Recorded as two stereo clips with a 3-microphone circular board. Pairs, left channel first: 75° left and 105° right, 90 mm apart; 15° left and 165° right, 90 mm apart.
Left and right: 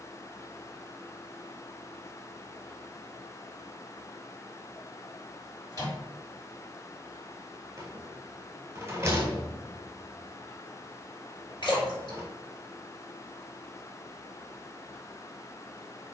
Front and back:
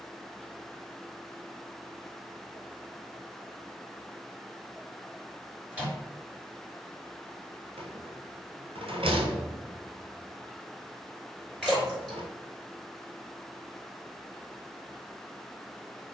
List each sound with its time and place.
5.7 s a microwave: 120° left, 1.7 m
7.8 s a rattle: 165° right, 0.6 m
11.6 s a splash: 100° left, 1.7 m